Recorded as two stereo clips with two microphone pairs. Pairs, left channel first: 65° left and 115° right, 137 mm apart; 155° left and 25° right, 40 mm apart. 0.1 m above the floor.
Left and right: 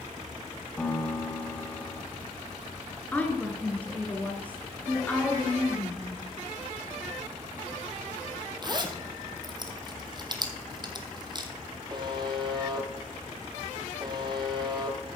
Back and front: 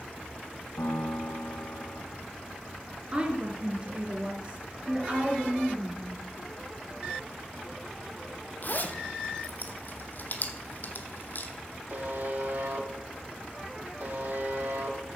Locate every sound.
0.8 s a piano: 155° left, 1.7 m
3.1 s a woman speaking: straight ahead, 1.6 m
8.6 s a zipper: 165° right, 1.2 m
11.9 s a buzzer: 60° right, 1.8 m